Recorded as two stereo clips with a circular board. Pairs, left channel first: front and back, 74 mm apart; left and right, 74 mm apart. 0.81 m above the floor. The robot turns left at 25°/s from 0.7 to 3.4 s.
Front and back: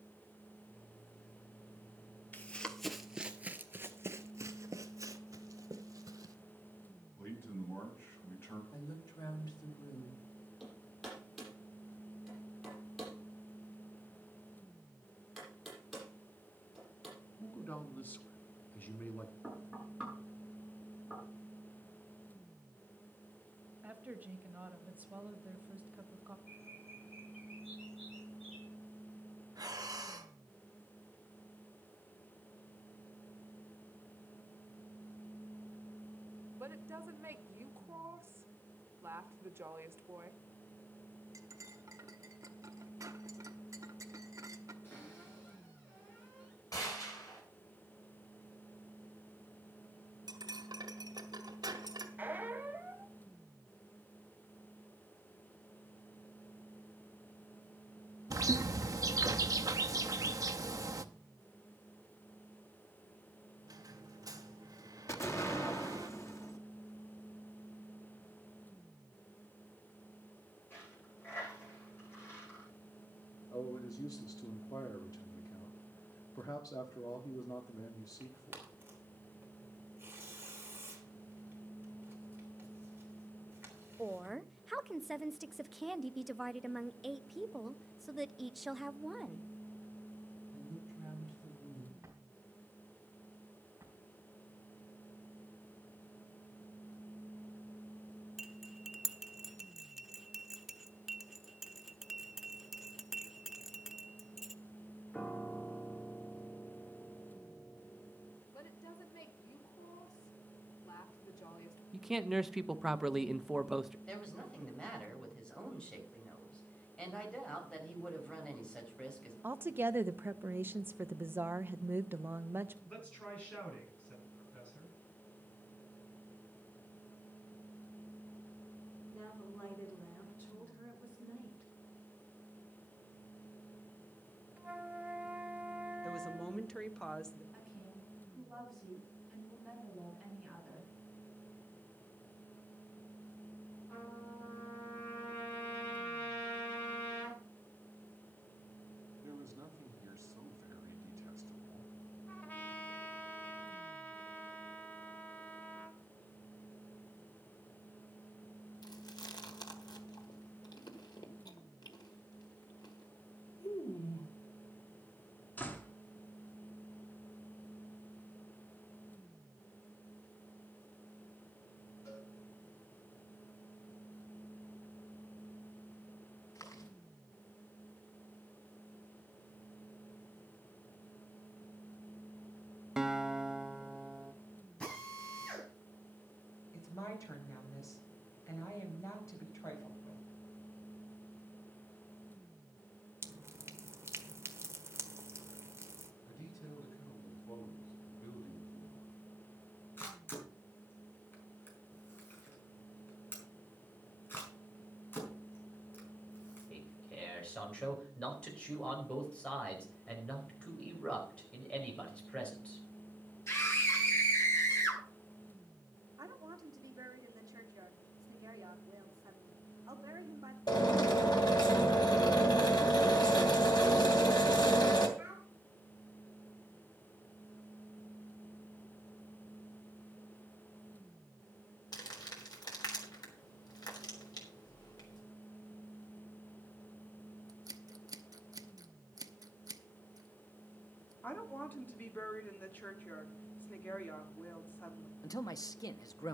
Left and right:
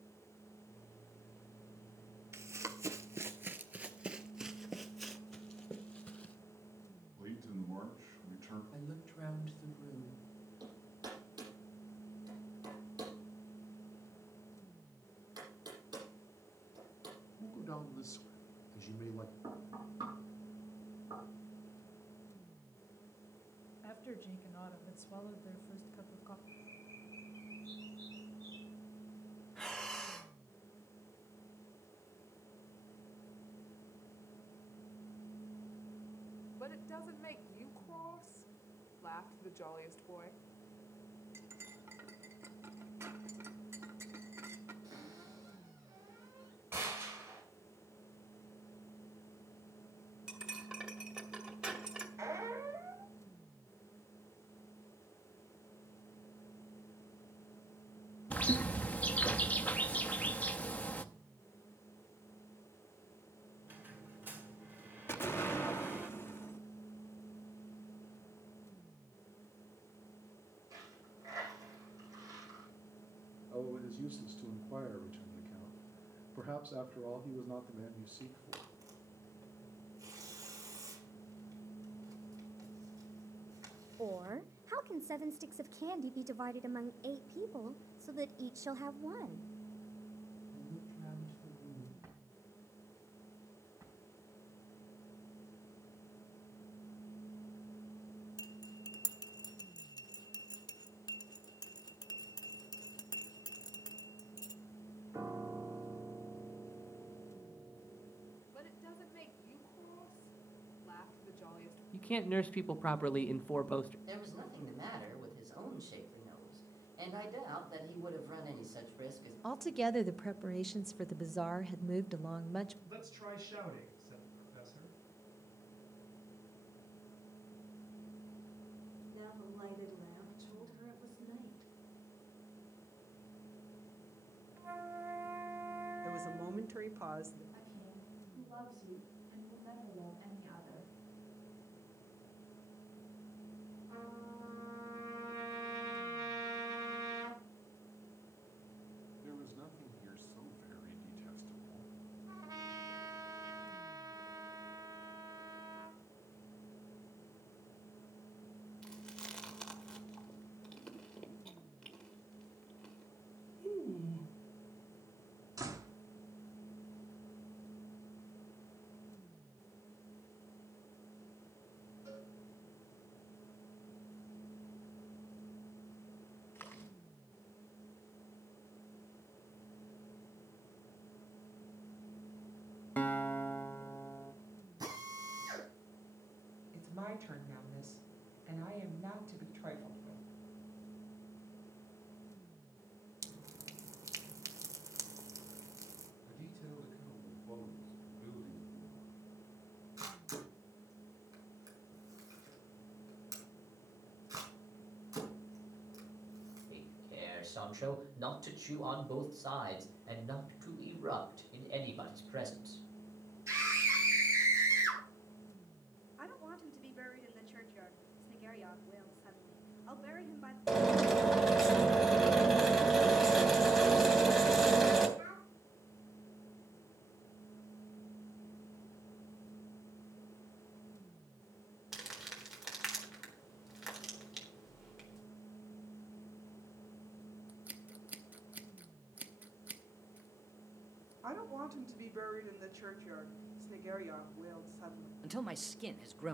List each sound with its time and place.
2.3 s running footsteps: 60° right, 1.1 m; by 6.3 s 160° left, 1.7 m
7.2 s a man speaking: 55° right, 5.5 m
8.7 s a woman speaking: 10° left, 3.5 m
10.6 s hammering: 90° right, 7 m
17.4 s a man speaking: 55° left, 1.9 m
19.4 s knocking: 85° right, 7.5 m
23.8 s a woman speaking: 125° left, 1.3 m
26.5 s a bird: 90° right, 5.5 m
29.6 s breathing: 175° left, 2.5 m
36.5 s a woman speaking: 130° left, 1.0 m
41.3 s cutlery clinking: 140° right, 1.0 m
44.8 s a cupboard door: 60° right, 8 m
46.7 s a gunshot: 35° right, 7.5 m
50.3 s cutlery clinking: 170° right, 2 m
52.2 s a squeak: 120° right, 1.0 m
58.3 s a bird: 155° left, 0.8 m
63.6 s a squeak: 150° right, 2.5 m
65.1 s an explosion: 40° left, 1.4 m
70.7 s a dropped coin: 60° right, 9.5 m
73.5 s a man speaking: 25° right, 1.5 m
78.2 s tearing paper: 120° right, 4 m
84.0 s a woman speaking: 90° right, 0.5 m
90.5 s a woman speaking: 95° right, 7.5 m
92.0 s a drawer: 130° right, 3.5 m
98.4 s cutlery clinking: 95° left, 0.8 m
105.1 s a piano: 75° right, 1.2 m
108.5 s a woman speaking: 20° left, 1.9 m
111.9 s a man speaking: 100° left, 0.6 m
114.1 s a woman speaking: 75° right, 4 m
119.4 s a woman speaking: 175° left, 0.5 m
122.8 s a man speaking: 75° right, 7.5 m
129.1 s a woman speaking: 65° right, 9 m
134.6 s a flute: 120° right, 0.6 m
136.0 s a woman speaking: 75° right, 0.9 m
137.5 s a woman speaking: 85° right, 9.5 m
143.9 s a trumpet: 65° right, 7.5 m
149.2 s a man speaking: 140° right, 2 m
152.3 s a trumpet: 65° right, 1.3 m
158.8 s chewing: 10° left, 1.6 m
165.6 s a door slam: 65° right, 1.3 m
172.1 s a cowbell: 45° right, 7.5 m
176.6 s chewing: 30° left, 4 m
183.0 s a guitar: 105° left, 0.6 m
184.8 s a drill: 75° right, 6.5 m
186.7 s a woman speaking: 40° right, 4 m
193.2 s dripping: 130° right, 1.3 m
196.2 s a man speaking: 40° right, 5 m
200.0 s a camera shutter: 60° right, 5 m
206.7 s a man speaking: 75° right, 5 m
213.5 s a scream: 50° right, 7 m
216.2 s a woman speaking: 175° right, 1.9 m
220.7 s a drill: 5° right, 3 m
225.2 s a child speaking: 110° right, 3.5 m
231.9 s crumpling: 5° right, 3.5 m
237.5 s scissors: 155° right, 0.8 m
241.2 s a woman speaking: 60° right, 2 m
245.2 s a man speaking: straight ahead, 0.9 m